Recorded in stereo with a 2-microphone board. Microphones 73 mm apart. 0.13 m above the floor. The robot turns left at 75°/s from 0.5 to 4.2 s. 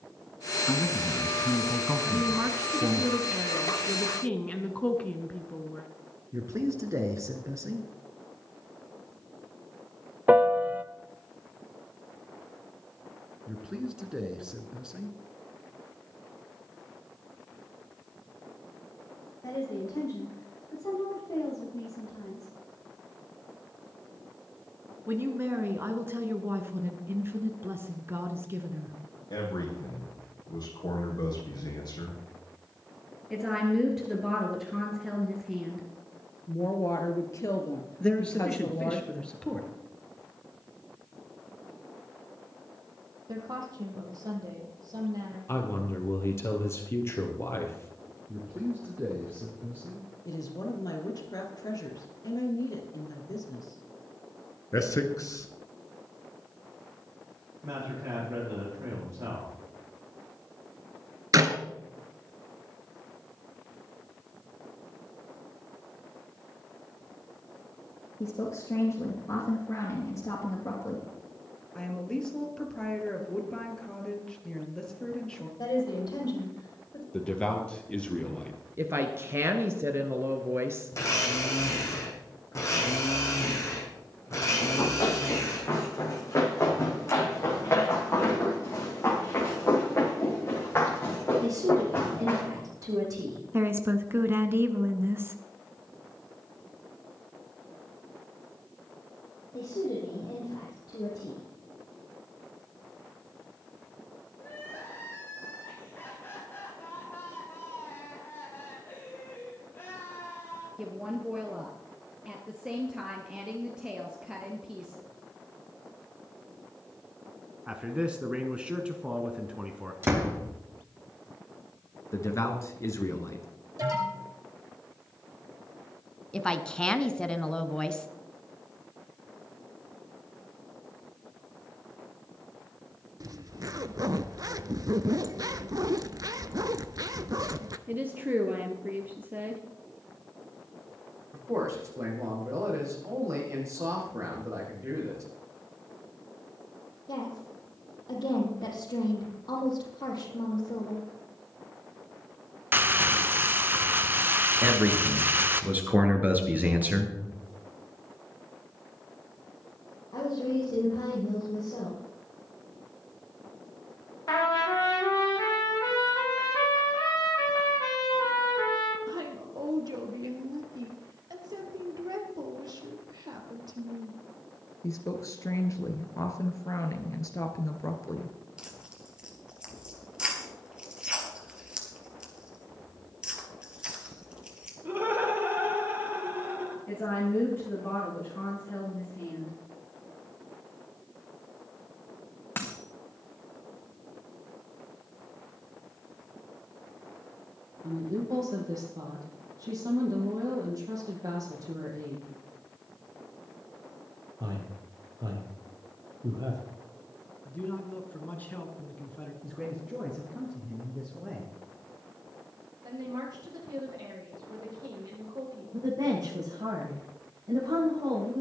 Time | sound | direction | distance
0.7 | a man speaking | 15° left (ahead or behind) | 1.3 m
2.0 | a woman speaking | 50° right | 1.4 m
6.3 | a man speaking | 45° right (ahead or behind) | 2.5 m
10.3 | a piano | 25° right (ahead or behind) | 0.8 m
13.5 | a man speaking | 10° right (ahead or behind) | 1.9 m
19.4 | a woman speaking | 55° left (ahead or behind) | 8.5 m
25.1 | a woman speaking | 35° right (ahead or behind) | 1.9 m
29.3 | a man speaking | 70° left (ahead or behind) | 6 m
33.3 | a woman speaking | 5° right (ahead or behind) | 2 m
36.5 | a woman speaking | 45° left (ahead or behind) | 2.5 m
38.0 | a man speaking | 15° left (ahead or behind) | 2.5 m
43.3 | a woman speaking | 60° right (ahead or behind) | 4 m
45.5 | a man speaking | 35° left (ahead or behind) | 2.5 m
48.3 | a man speaking | 30° right (ahead or behind) | 3 m
50.2 | a woman speaking | 60° left (ahead or behind) | 3.5 m
54.7 | a man speaking | 50° left (ahead or behind) | 2 m
57.6 | a man speaking | 50° right (ahead or behind) | 7 m
61.3 | a clap | 55° right (ahead or behind) | 1.5 m
68.2 | a woman speaking | 45° left (ahead or behind) | 3.5 m
71.8 | a woman speaking | 10° left (ahead or behind) | 3.5 m
75.6 | a woman speaking | 70° left (ahead or behind) | 5.5 m
77.1 | a man speaking | 15° left (ahead or behind) | 2.5 m
78.8 | a woman speaking | 35° right (ahead or behind) | 1.9 m
80.9 | a blender | 45° left (ahead or behind) | 5.5 m
84.6 | running footsteps | 45° left (ahead or behind) | 8.5 m
91.4 | a woman speaking | 55° right (ahead or behind) | 8 m
93.5 | a woman speaking | 35° right (ahead or behind) | 1.2 m
99.5 | a woman speaking | 65° left (ahead or behind) | 4.5 m
104.4 | crying | 30° left (ahead or behind) | 4.5 m
110.8 | a woman speaking | 15° right (ahead or behind) | 2 m
117.7 | a man speaking | 15° right (ahead or behind) | 1.3 m
120.0 | a door slam | 35° right (ahead or behind) | 4.5 m
122.1 | a man speaking | 40° left (ahead or behind) | 2 m
123.8 | an alarm | 55° right (ahead or behind) | 9 m
126.3 | a woman speaking | 10° left (ahead or behind) | 1.1 m
133.2 | a zipper | 55° right (ahead or behind) | 0.6 m
137.9 | a woman speaking | 25° right (ahead or behind) | 2.5 m
141.3 | a man speaking | 45° right (ahead or behind) | 6 m
147.1 | a woman speaking | 75° left (ahead or behind) | 5.5 m
152.7 | crumpling | 30° right (ahead or behind) | 0.8 m
154.6 | a man speaking | 25° right (ahead or behind) | 2.5 m
160.1 | a woman speaking | 75° left (ahead or behind) | 6 m
164.3 | a trumpet | 55° left (ahead or behind) | 7 m
169.1 | a woman speaking | 65° right (ahead or behind) | 3 m
174.8 | a woman speaking | 45° left (ahead or behind) | 2 m
178.6 | tearing paper | 15° right (ahead or behind) | 2.5 m
184.8 | laughter | 30° right (ahead or behind) | 3 m
186.9 | a woman speaking | 30° left (ahead or behind) | 9.5 m
192.6 | a dropped coin | 30° left (ahead or behind) | 3 m
197.8 | a woman speaking | 55° right (ahead or behind) | 6.5 m
204.4 | a man speaking | 65° right (ahead or behind) | 3.5 m
207.4 | a man speaking | 25° left (ahead or behind) | 2 m
209.4 | a man speaking | 15° right (ahead or behind) | 3 m
212.8 | a woman speaking | 75° right (ahead or behind) | 7 m
215.7 | a woman speaking | 75° right (ahead or behind) | 7.5 m